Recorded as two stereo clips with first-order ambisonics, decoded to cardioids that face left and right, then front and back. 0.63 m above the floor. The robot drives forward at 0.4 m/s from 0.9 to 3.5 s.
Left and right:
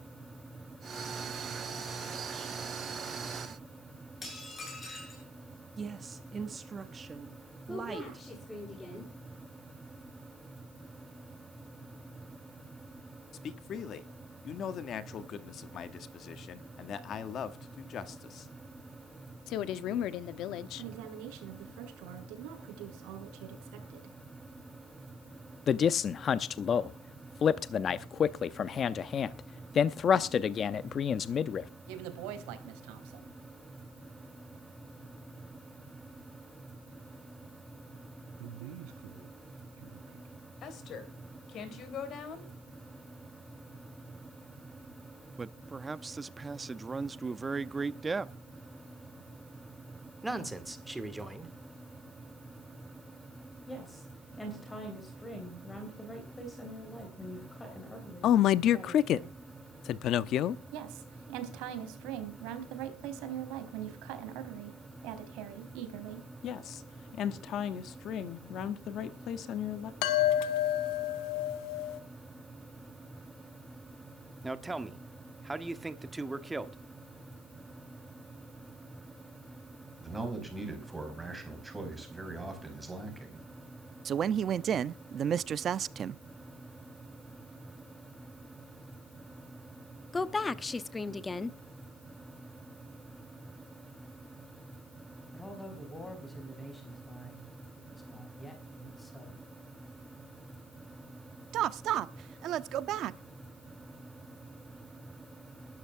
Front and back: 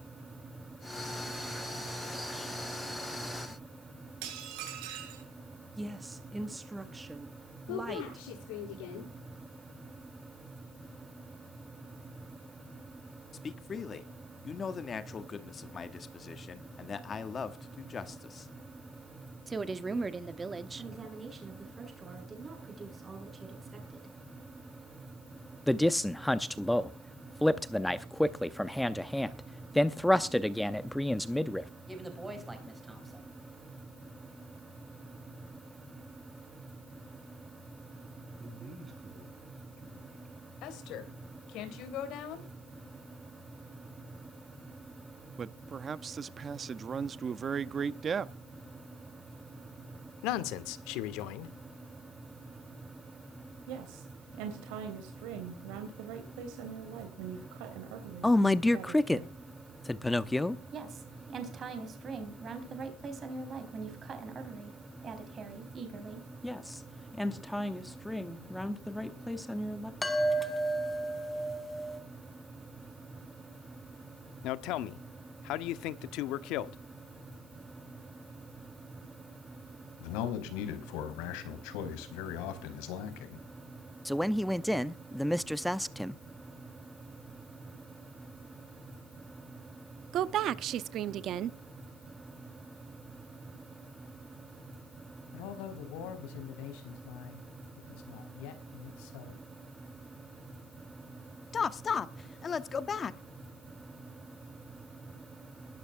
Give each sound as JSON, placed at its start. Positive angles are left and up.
{"t": 4.2, "sound": "dishes clattering", "azimuth_deg": 165, "distance_m": 6.5}
{"t": 5.8, "sound": "a woman speaking", "azimuth_deg": -120, "distance_m": 1.1}
{"t": 7.7, "sound": "a woman speaking", "azimuth_deg": 5, "distance_m": 10.0}
{"t": 13.3, "sound": "a man speaking", "azimuth_deg": 60, "distance_m": 1.3}
{"t": 19.5, "sound": "a woman speaking", "azimuth_deg": 110, "distance_m": 1.0}
{"t": 20.8, "sound": "a woman speaking", "azimuth_deg": -110, "distance_m": 6.5}
{"t": 25.7, "sound": "a man speaking", "azimuth_deg": 90, "distance_m": 0.5}
{"t": 31.9, "sound": "a woman speaking", "azimuth_deg": -100, "distance_m": 4.0}
{"t": 38.4, "sound": "a man speaking", "azimuth_deg": -105, "distance_m": 8.5}
{"t": 40.6, "sound": "a woman speaking", "azimuth_deg": 40, "distance_m": 3.5}
{"t": 45.4, "sound": "a man speaking", "azimuth_deg": -150, "distance_m": 0.5}
{"t": 50.2, "sound": "a man speaking", "azimuth_deg": -5, "distance_m": 1.8}
{"t": 53.7, "sound": "a woman speaking", "azimuth_deg": 170, "distance_m": 3.0}
{"t": 58.2, "sound": "a man speaking", "azimuth_deg": 85, "distance_m": 0.7}
{"t": 60.7, "sound": "a woman speaking", "azimuth_deg": -115, "distance_m": 3.5}
{"t": 66.4, "sound": "a woman speaking", "azimuth_deg": 90, "distance_m": 1.4}
{"t": 70.0, "sound": "a chime", "azimuth_deg": 85, "distance_m": 1.4}
{"t": 74.4, "sound": "a man speaking", "azimuth_deg": -10, "distance_m": 1.1}
{"t": 80.0, "sound": "a man speaking", "azimuth_deg": -5, "distance_m": 4.5}
{"t": 84.0, "sound": "a man speaking", "azimuth_deg": -90, "distance_m": 0.5}
{"t": 90.1, "sound": "a woman speaking", "azimuth_deg": 160, "distance_m": 0.8}
{"t": 95.3, "sound": "a man speaking", "azimuth_deg": 5, "distance_m": 5.0}
{"t": 101.5, "sound": "a woman speaking", "azimuth_deg": -65, "distance_m": 0.9}